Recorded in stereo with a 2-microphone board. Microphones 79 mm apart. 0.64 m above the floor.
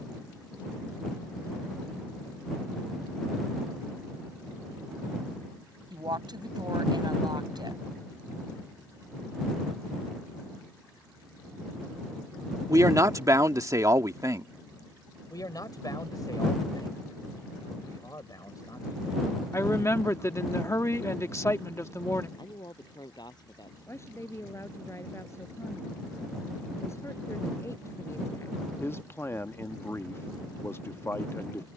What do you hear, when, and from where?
5.9 s a woman speaking: 65° right (ahead or behind)
12.7 s a man speaking: 45° right (ahead or behind)
15.3 s a man speaking: 50° left (ahead or behind)
19.5 s a woman speaking: 35° left (ahead or behind)
22.4 s a man speaking: 60° left (ahead or behind)
23.9 s a woman speaking: 35° left (ahead or behind)
28.8 s a man speaking: 30° left (ahead or behind)